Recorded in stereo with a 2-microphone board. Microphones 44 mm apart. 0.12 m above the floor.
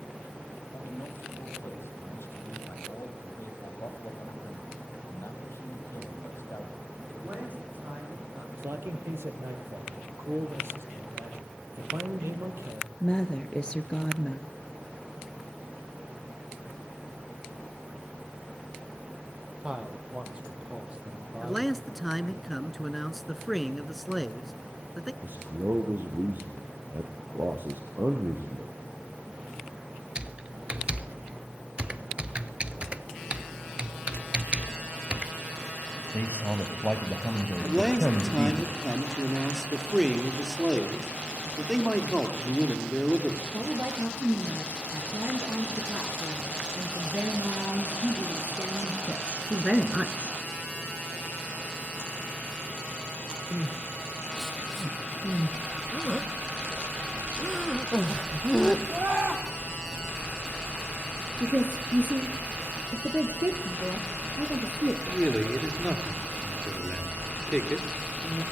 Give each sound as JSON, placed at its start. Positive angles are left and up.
{"t": 0.7, "sound": "a man speaking", "side_deg": 65, "distance_m": 4.5}
{"t": 7.1, "sound": "a man speaking", "side_deg": -40, "distance_m": 8.5}
{"t": 8.6, "sound": "a man speaking", "side_deg": -70, "distance_m": 3.0}
{"t": 13.0, "sound": "a woman speaking", "side_deg": 20, "distance_m": 1.7}
{"t": 19.6, "sound": "a man speaking", "side_deg": -25, "distance_m": 3.0}
{"t": 21.4, "sound": "a man speaking", "side_deg": 0, "distance_m": 1.1}
{"t": 25.2, "sound": "a man speaking", "side_deg": -50, "distance_m": 2.5}
{"t": 30.1, "sound": "typing on a keyboard", "side_deg": -30, "distance_m": 0.8}
{"t": 36.1, "sound": "a man speaking", "side_deg": 40, "distance_m": 2.5}
{"t": 37.6, "sound": "a man speaking", "side_deg": 5, "distance_m": 3.0}
{"t": 43.5, "sound": "a woman speaking", "side_deg": -50, "distance_m": 2.5}
{"t": 49.1, "sound": "a woman speaking", "side_deg": -25, "distance_m": 1.9}
{"t": 53.5, "sound": "crying", "side_deg": 10, "distance_m": 2.0}
{"t": 58.9, "sound": "a scream", "side_deg": -50, "distance_m": 7.0}
{"t": 61.4, "sound": "a woman speaking", "side_deg": -55, "distance_m": 2.0}
{"t": 65.0, "sound": "a man speaking", "side_deg": 25, "distance_m": 2.5}